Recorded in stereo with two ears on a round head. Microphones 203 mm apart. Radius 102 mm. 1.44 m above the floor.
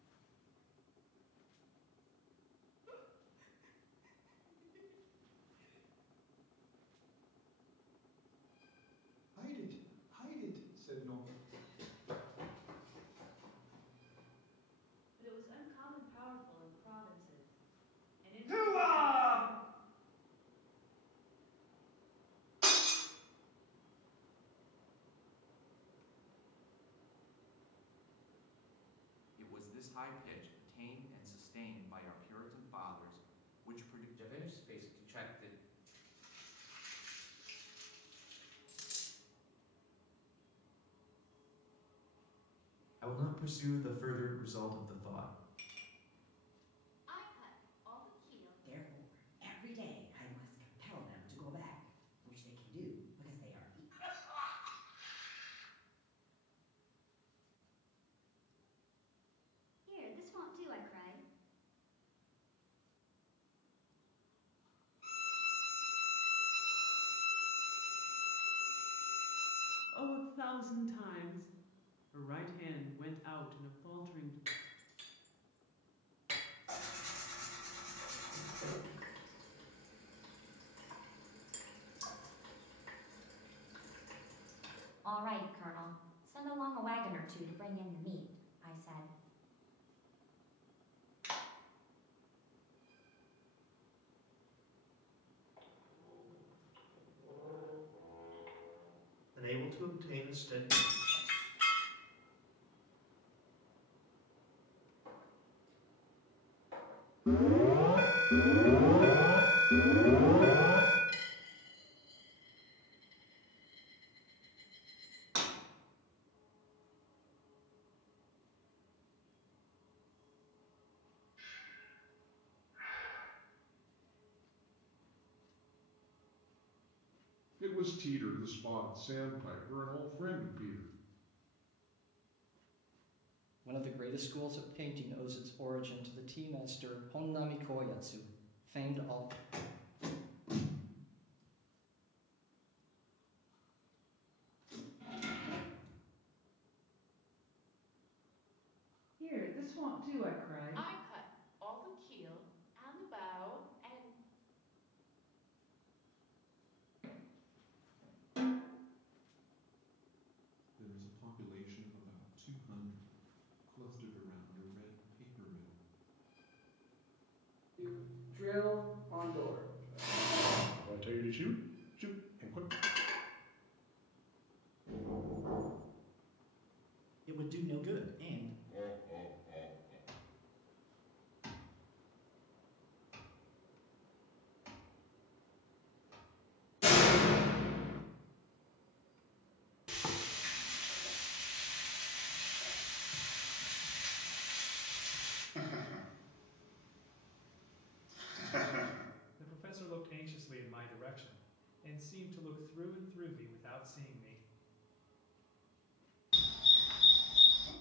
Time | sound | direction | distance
2.9 | a giggle | 10° right (ahead or behind) | 1.4 m
9.4 | a man speaking | 70° right (ahead or behind) | 1.7 m
11.3 | running footsteps | 10° right (ahead or behind) | 1.5 m
15.2 | a woman speaking | 60° right (ahead or behind) | 1.7 m
18.5 | a shout | 5° right (ahead or behind) | 1.2 m
22.6 | breaking glass | 25° right (ahead or behind) | 0.7 m
29.4 | a man speaking | 75° left (ahead or behind) | 0.7 m
34.2 | a man speaking | 15° right (ahead or behind) | 1.3 m
35.9 | crumpling | 40° right (ahead or behind) | 1.3 m
38.7 | a dropped coin | 45° left (ahead or behind) | 1.5 m
43.0 | a man speaking | 65° left (ahead or behind) | 1.0 m
45.6 | a clink | 30° right (ahead or behind) | 1.0 m
47.1 | a woman speaking | 70° left (ahead or behind) | 0.8 m
48.6 | a woman speaking | 20° right (ahead or behind) | 0.8 m
53.9 | a cough | 5° left (ahead or behind) | 1.2 m
59.9 | a woman speaking | 75° right (ahead or behind) | 0.9 m
65.0 | a violin | 25° left (ahead or behind) | 1.0 m
69.9 | a woman speaking | 40° left (ahead or behind) | 0.5 m
74.5 | breaking glass | 30° right (ahead or behind) | 0.8 m
76.7 | tearing paper | 50° right (ahead or behind) | 1.8 m
78.8 | a running tap | 25° right (ahead or behind) | 1.0 m
85.0 | a woman speaking | 15° right (ahead or behind) | 1.2 m
91.2 | a clap | 5° right (ahead or behind) | 0.6 m
95.6 | a squeak | 20° right (ahead or behind) | 1.2 m
99.4 | a man speaking | 60° right (ahead or behind) | 1.6 m
100.7 | dishes clattering | 10° left (ahead or behind) | 0.8 m
105.0 | a clink | 45° right (ahead or behind) | 1.5 m
107.3 | an alarm | 5° right (ahead or behind) | 1.5 m
111.1 | a dropped coin | 20° left (ahead or behind) | 0.7 m
115.3 | breaking glass | 55° right (ahead or behind) | 1.4 m
121.4 | breathing | 25° right (ahead or behind) | 1.6 m
127.6 | a man speaking | 50° right (ahead or behind) | 0.6 m
133.7 | a man speaking | 35° right (ahead or behind) | 0.6 m
139.3 | tape being pulled | 5° left (ahead or behind) | 0.8 m
145.0 | a drawer | 30° right (ahead or behind) | 0.8 m
149.2 | a woman speaking | 40° right (ahead or behind) | 0.6 m
150.8 | a woman speaking | centre (ahead or behind) | 1.0 m
157.0 | footsteps | 45° right (ahead or behind) | 1.9 m
158.4 | a snare drum | 25° right (ahead or behind) | 1.7 m
160.8 | a man speaking | 40° right (ahead or behind) | 0.6 m
167.8 | a drill | 35° right (ahead or behind) | 1.4 m
170.7 | a man speaking | 20° right (ahead or behind) | 0.6 m
172.7 | dishes clattering | 60° left (ahead or behind) | 1.2 m
174.9 | knocking | 60° right (ahead or behind) | 0.9 m
177.3 | a man speaking | 55° right (ahead or behind) | 0.6 m
178.7 | laughter | 5° left (ahead or behind) | 1.0 m
180.1 | an alarm clock | 10° right (ahead or behind) | 0.6 m
186.8 | a door slam | 25° left (ahead or behind) | 0.6 m
189.9 | frying | 5° right (ahead or behind) | 0.7 m
195.6 | laughter | 30° right (ahead or behind) | 1.0 m
199.4 | a man speaking | 5° left (ahead or behind) | 0.6 m
206.3 | a dog barking | 20° left (ahead or behind) | 1.2 m